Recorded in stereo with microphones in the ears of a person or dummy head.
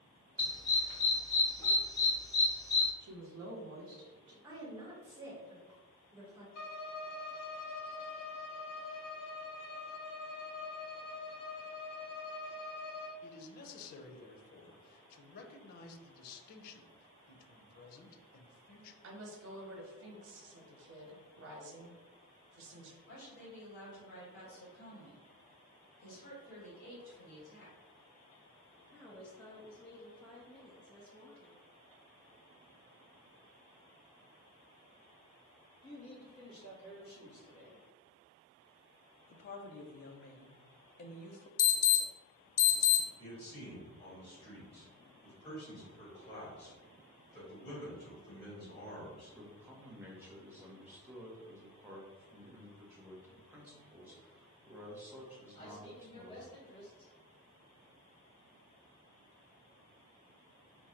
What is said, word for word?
She was low-voiced. I am not sick, replied. It is necessary, therefore, to recognize the distinction between present and future. I must go over to Finks, said the kid, rising. For some... Why should they be allowed to ride about so calmly? His heart fairly ached for the attack. I always thought it was meeting five minutes as wanted. You need to finish that pair of shoes today. The poverty of the young man and the youthful... He had seen on the streets, with persons of her class, that the women took the men's arms. So the common nature is understood as apart from the individuating principles, whereas such is not... I speak in your best interests.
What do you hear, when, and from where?
0.4 s a dog barking: 25° left (ahead or behind), 1.7 m
3.0 s a woman speaking: 65° right (ahead or behind), 0.9 m
4.4 s a woman speaking: 20° right (ahead or behind), 1.1 m
6.5 s a violin: 85° left, 1.2 m
13.2 s a man speaking: 55° left (ahead or behind), 0.6 m
19.0 s a woman speaking: 65° right (ahead or behind), 0.9 m
23.1 s a woman speaking: 50° left (ahead or behind), 1.8 m
28.9 s a woman speaking: 5° left (ahead or behind), 0.5 m
35.8 s a man speaking: 30° left (ahead or behind), 1.2 m
39.3 s a woman speaking: 55° left (ahead or behind), 0.6 m
41.6 s an alarm: 45° left (ahead or behind), 0.9 m
43.2 s a man speaking: 35° left (ahead or behind), 1.9 m
49.4 s a man speaking: 10° right (ahead or behind), 0.8 m
55.5 s a man speaking: 30° left (ahead or behind), 1.8 m